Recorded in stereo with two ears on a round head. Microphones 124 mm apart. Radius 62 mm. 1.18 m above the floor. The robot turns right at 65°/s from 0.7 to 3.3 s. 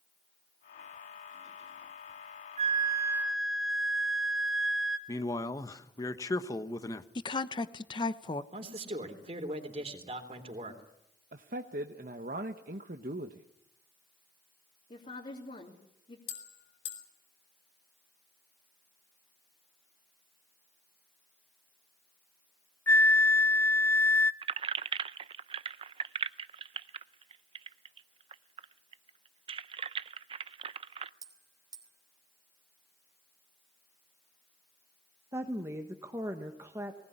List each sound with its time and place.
2.6 s a flute: 50° right, 1.6 m; by 5.0 s 5° right, 1.6 m
5.1 s a man speaking: 25° left (ahead or behind), 1.2 m
7.2 s a woman speaking: 35° left (ahead or behind), 1.1 m
8.5 s a man speaking: 45° right (ahead or behind), 3.5 m
11.3 s a man speaking: 60° right (ahead or behind), 1.1 m
14.9 s a woman speaking: 40° left (ahead or behind), 3 m
16.3 s a bell: 85° left, 4.5 m
22.9 s a flute: 15° left (ahead or behind), 0.7 m
24.4 s keys jangling: 40° right (ahead or behind), 0.5 m
31.2 s a bell: 25° right (ahead or behind), 2.5 m
35.3 s a woman speaking: 20° right (ahead or behind), 1.5 m